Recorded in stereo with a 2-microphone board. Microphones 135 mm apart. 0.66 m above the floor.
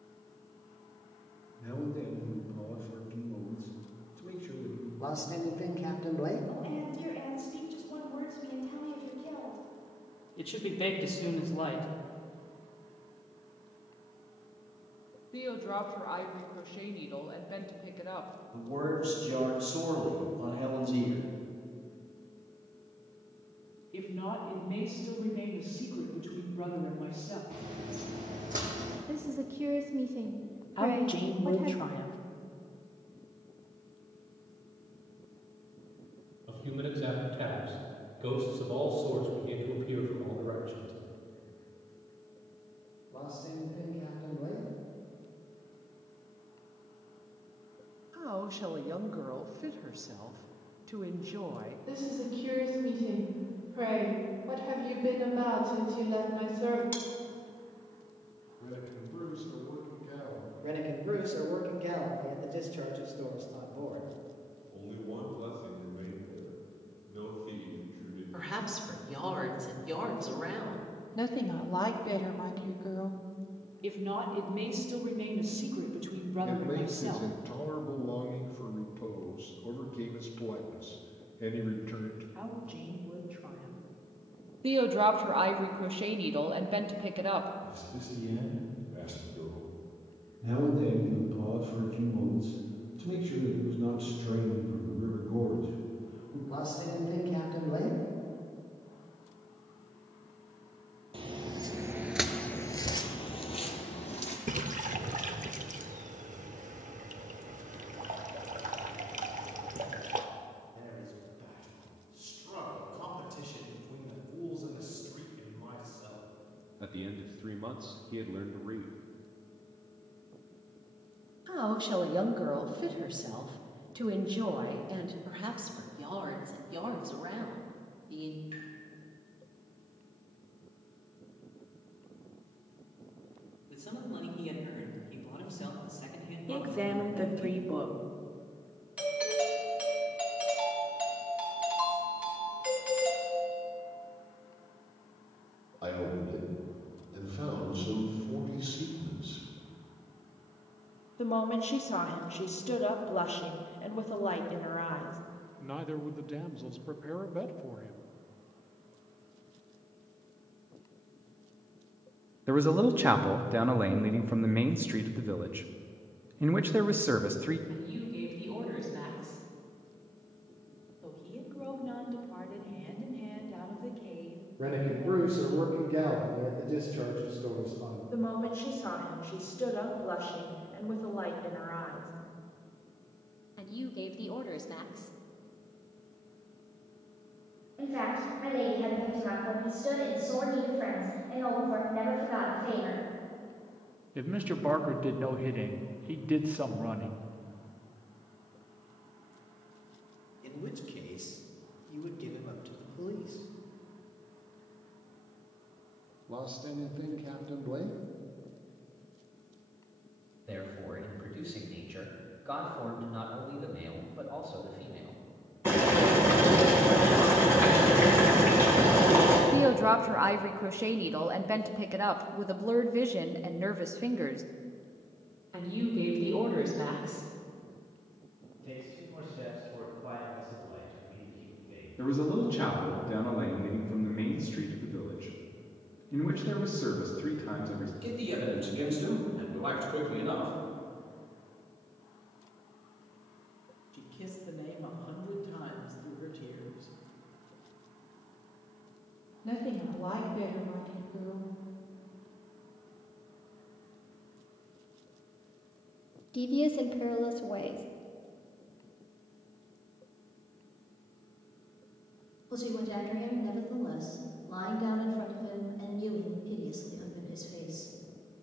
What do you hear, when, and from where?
1.6 s a man speaking: 15° left (ahead or behind), 1.9 m
5.0 s a man speaking: 25° left (ahead or behind), 1.5 m
6.5 s a woman speaking: 50° left (ahead or behind), 3 m
10.4 s a man speaking: 45° left (ahead or behind), 1.3 m
15.3 s a woman speaking: 30° left (ahead or behind), 0.9 m
18.5 s a man speaking: 55° right (ahead or behind), 3 m
23.9 s a woman speaking: 45° left (ahead or behind), 1.5 m
27.5 s footsteps: 80° right, 3 m; by 29.0 s 65° right (ahead or behind), 1.6 m
29.1 s a woman speaking: 20° right (ahead or behind), 0.5 m
30.8 s a woman speaking: 35° left (ahead or behind), 0.9 m
36.5 s a man speaking: 55° right (ahead or behind), 3.5 m
43.1 s a man speaking: 35° left (ahead or behind), 2.5 m
48.1 s a woman speaking: 25° right (ahead or behind), 0.6 m
51.9 s a woman speaking: 35° right (ahead or behind), 2 m
56.9 s chewing: 15° left (ahead or behind), 1.8 m
58.6 s a man speaking: 55° left (ahead or behind), 3.5 m
60.6 s a man speaking: 60° right (ahead or behind), 1.8 m
64.7 s a man speaking: 60° right (ahead or behind), 4 m
68.3 s a woman speaking: 5° right (ahead or behind), 1.9 m
71.2 s a woman speaking: 30° left (ahead or behind), 0.7 m
73.8 s a woman speaking: 50° right (ahead or behind), 1.3 m
76.4 s a man speaking: 20° left (ahead or behind), 1.0 m
82.3 s a woman speaking: 10° right (ahead or behind), 1.6 m
84.6 s a woman speaking: 45° right (ahead or behind), 0.6 m
87.6 s a man speaking: 50° right (ahead or behind), 3.5 m
90.4 s a man speaking: 50° right (ahead or behind), 4 m
96.5 s a man speaking: 40° left (ahead or behind), 4.5 m
101.1 s footsteps: 45° right (ahead or behind), 1.0 m; by 104.4 s 55° left (ahead or behind), 1.6 m
104.5 s a splash: 70° right (ahead or behind), 0.6 m
110.7 s a man speaking: 65° right (ahead or behind), 3.5 m
116.8 s a man speaking: 35° right (ahead or behind), 0.5 m
121.5 s a woman speaking: 35° right (ahead or behind), 0.9 m
125.2 s a woman speaking: 40° right (ahead or behind), 1.2 m
128.5 s tapping: 55° right (ahead or behind), 3 m
133.7 s a man speaking: 55° left (ahead or behind), 2.5 m
136.5 s a woman speaking: 10° right (ahead or behind), 1.1 m
139.0 s a doorbell: 10° right (ahead or behind), 2.5 m
145.8 s a man speaking: 45° right (ahead or behind), 2.5 m
151.2 s a woman speaking: 55° left (ahead or behind), 0.8 m
155.6 s a man speaking: 5° right (ahead or behind), 0.5 m
162.5 s a man speaking: 15° right (ahead or behind), 0.5 m
167.7 s a woman speaking: 25° right (ahead or behind), 4.5 m
171.0 s a woman speaking: 5° left (ahead or behind), 2 m
174.6 s a man speaking: 45° right (ahead or behind), 1.1 m
178.1 s a woman speaking: 20° left (ahead or behind), 1.9 m
183.6 s a woman speaking: 30° left (ahead or behind), 0.7 m
187.8 s a woman speaking: 15° right (ahead or behind), 2.5 m
194.2 s a man speaking: 10° right (ahead or behind), 0.8 m
200.4 s a man speaking: 70° left (ahead or behind), 1.4 m
206.3 s a man speaking: 35° right (ahead or behind), 0.9 m
210.5 s a man speaking: 15° right (ahead or behind), 4 m
215.7 s boiling: 20° right (ahead or behind), 2.5 m
219.5 s a woman speaking: 20° right (ahead or behind), 0.5 m
225.5 s a woman speaking: 30° right (ahead or behind), 2.5 m
228.6 s a man speaking: 65° right (ahead or behind), 4.5 m
232.0 s a man speaking: 20° left (ahead or behind), 1.4 m
238.0 s a man speaking: 50° right (ahead or behind), 4 m
243.9 s a man speaking: 55° left (ahead or behind), 1.4 m
249.4 s a woman speaking: 40° left (ahead or behind), 1.4 m
256.3 s a woman speaking: 40° left (ahead or behind), 0.8 m
262.5 s a woman speaking: 30° left (ahead or behind), 3 m